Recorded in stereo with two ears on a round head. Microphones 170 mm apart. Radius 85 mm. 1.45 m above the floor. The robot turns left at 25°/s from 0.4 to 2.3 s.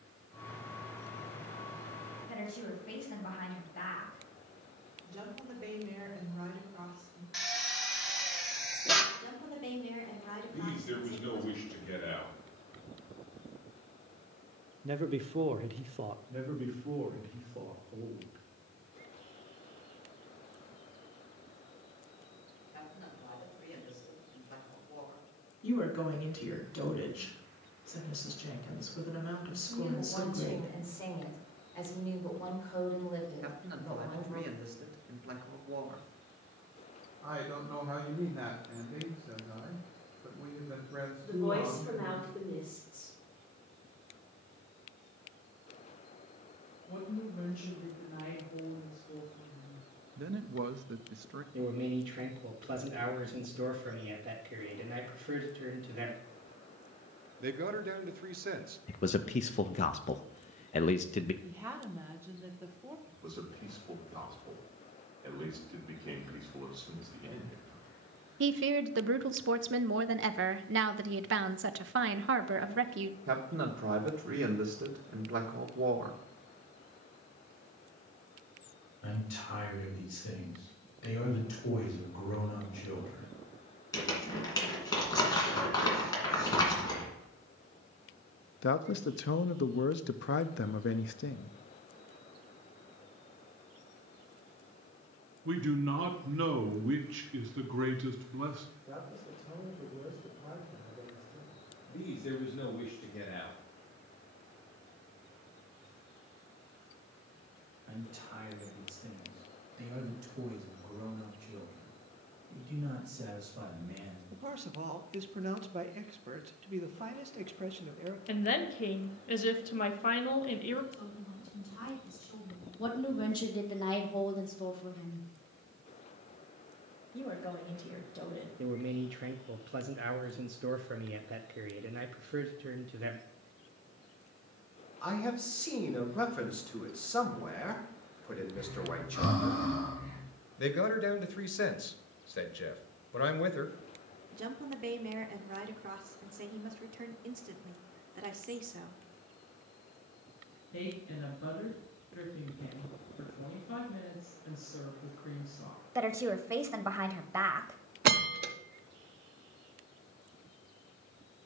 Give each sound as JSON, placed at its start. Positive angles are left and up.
{"t": 2.3, "sound": "a woman speaking", "side_deg": 45, "distance_m": 7.0}
{"t": 5.0, "sound": "a woman speaking", "side_deg": -25, "distance_m": 4.5}
{"t": 7.3, "sound": "a drill", "side_deg": 0, "distance_m": 1.6}
{"t": 9.1, "sound": "a woman speaking", "side_deg": 25, "distance_m": 4.5}
{"t": 10.5, "sound": "a man speaking", "side_deg": 50, "distance_m": 6.5}
{"t": 14.8, "sound": "a man speaking", "side_deg": -35, "distance_m": 0.7}
{"t": 16.3, "sound": "a man speaking", "side_deg": -40, "distance_m": 2.5}
{"t": 22.7, "sound": "a man speaking", "side_deg": 40, "distance_m": 5.5}
{"t": 25.6, "sound": "a woman speaking", "side_deg": 85, "distance_m": 3.5}
{"t": 29.7, "sound": "a woman speaking", "side_deg": 15, "distance_m": 4.0}
{"t": 33.4, "sound": "a man speaking", "side_deg": -55, "distance_m": 2.0}
{"t": 37.2, "sound": "a man speaking", "side_deg": -15, "distance_m": 1.8}
{"t": 41.2, "sound": "a woman speaking", "side_deg": 10, "distance_m": 5.0}
{"t": 46.9, "sound": "a woman speaking", "side_deg": 45, "distance_m": 2.0}
{"t": 50.2, "sound": "a man speaking", "side_deg": -60, "distance_m": 0.6}
{"t": 51.5, "sound": "a man speaking", "side_deg": -45, "distance_m": 2.0}
{"t": 57.4, "sound": "a man speaking", "side_deg": -50, "distance_m": 0.9}
{"t": 58.9, "sound": "a man speaking", "side_deg": 35, "distance_m": 0.5}
{"t": 61.4, "sound": "a woman speaking", "side_deg": -15, "distance_m": 1.3}
{"t": 63.1, "sound": "a man speaking", "side_deg": -25, "distance_m": 3.0}
{"t": 68.4, "sound": "a woman speaking", "side_deg": -65, "distance_m": 0.7}
{"t": 73.3, "sound": "a man speaking", "side_deg": -65, "distance_m": 1.3}
{"t": 79.0, "sound": "a man speaking", "side_deg": 70, "distance_m": 3.5}
{"t": 83.9, "sound": "crumpling", "side_deg": 20, "distance_m": 2.5}
{"t": 88.6, "sound": "a man speaking", "side_deg": 60, "distance_m": 0.5}
{"t": 95.5, "sound": "a man speaking", "side_deg": -70, "distance_m": 1.1}
{"t": 98.8, "sound": "a man speaking", "side_deg": 10, "distance_m": 4.0}
{"t": 101.9, "sound": "a man speaking", "side_deg": 50, "distance_m": 2.0}
{"t": 107.9, "sound": "a man speaking", "side_deg": -50, "distance_m": 3.0}
{"t": 114.3, "sound": "a man speaking", "side_deg": -35, "distance_m": 0.9}
{"t": 118.3, "sound": "a woman speaking", "side_deg": 40, "distance_m": 1.1}
{"t": 120.9, "sound": "a woman speaking", "side_deg": 70, "distance_m": 5.0}
{"t": 122.8, "sound": "a woman speaking", "side_deg": 25, "distance_m": 2.0}
{"t": 127.1, "sound": "a woman speaking", "side_deg": 20, "distance_m": 2.5}
{"t": 128.6, "sound": "a man speaking", "side_deg": -60, "distance_m": 0.7}
{"t": 135.0, "sound": "a man speaking", "side_deg": 5, "distance_m": 2.0}
{"t": 138.6, "sound": "breathing", "side_deg": 60, "distance_m": 5.0}
{"t": 140.6, "sound": "a man speaking", "side_deg": 65, "distance_m": 1.1}
{"t": 144.3, "sound": "a woman speaking", "side_deg": -45, "distance_m": 0.9}
{"t": 150.7, "sound": "a woman speaking", "side_deg": 85, "distance_m": 2.5}
{"t": 155.9, "sound": "a woman speaking", "side_deg": -15, "distance_m": 0.8}
{"t": 158.1, "sound": "a bell", "side_deg": -55, "distance_m": 0.7}